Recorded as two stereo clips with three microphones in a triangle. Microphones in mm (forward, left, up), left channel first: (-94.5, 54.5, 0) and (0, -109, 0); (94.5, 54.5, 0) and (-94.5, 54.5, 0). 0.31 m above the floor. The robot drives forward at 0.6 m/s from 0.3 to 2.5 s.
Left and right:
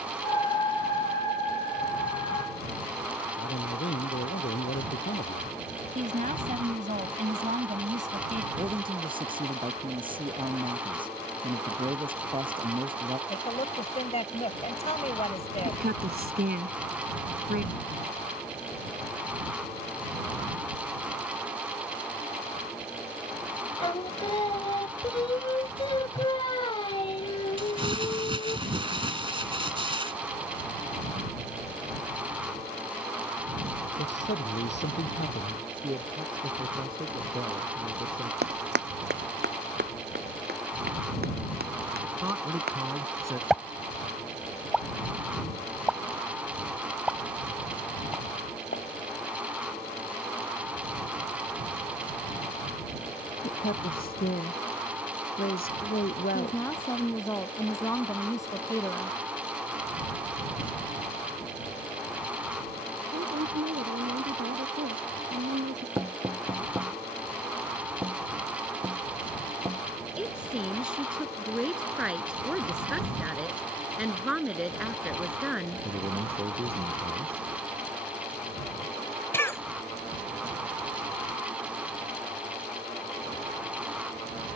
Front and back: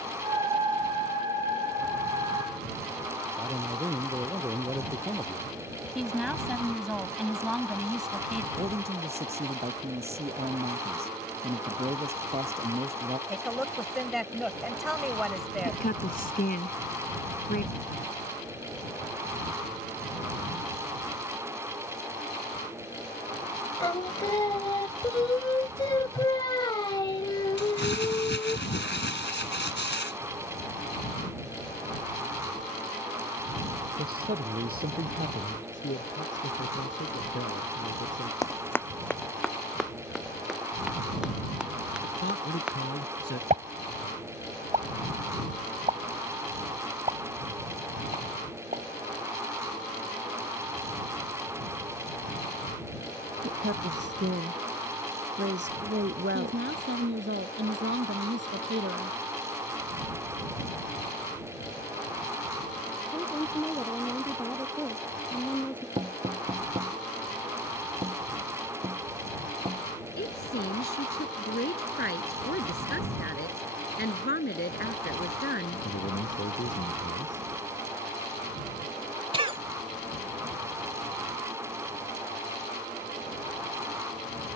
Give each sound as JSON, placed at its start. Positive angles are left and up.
{"t": 3.4, "sound": "a man speaking", "azimuth_deg": 105}
{"t": 6.0, "sound": "a woman speaking", "azimuth_deg": -95}
{"t": 8.5, "sound": "a man speaking", "azimuth_deg": -125}
{"t": 13.3, "sound": "a woman speaking", "azimuth_deg": 90}
{"t": 15.7, "sound": "a woman speaking", "azimuth_deg": -35}
{"t": 23.8, "sound": "singing", "azimuth_deg": 65}
{"t": 27.6, "sound": "crumpling", "azimuth_deg": 0}
{"t": 34.0, "sound": "a man speaking", "azimuth_deg": 145}
{"t": 35.7, "sound": "a man speaking", "azimuth_deg": 5}
{"t": 38.4, "sound": "running footsteps", "azimuth_deg": -70}
{"t": 42.0, "sound": "a man speaking", "azimuth_deg": 15}
{"t": 43.5, "sound": "a pop", "azimuth_deg": -150}
{"t": 48.7, "sound": "a pop", "azimuth_deg": 135}
{"t": 53.4, "sound": "a woman speaking", "azimuth_deg": 160}
{"t": 56.3, "sound": "a woman speaking", "azimuth_deg": -165}
{"t": 63.1, "sound": "a woman speaking", "azimuth_deg": -80}
{"t": 66.0, "sound": "knocking", "azimuth_deg": -130}
{"t": 70.2, "sound": "a woman speaking", "azimuth_deg": 25}
{"t": 75.8, "sound": "a man speaking", "azimuth_deg": 0}
{"t": 79.3, "sound": "a cough", "azimuth_deg": -175}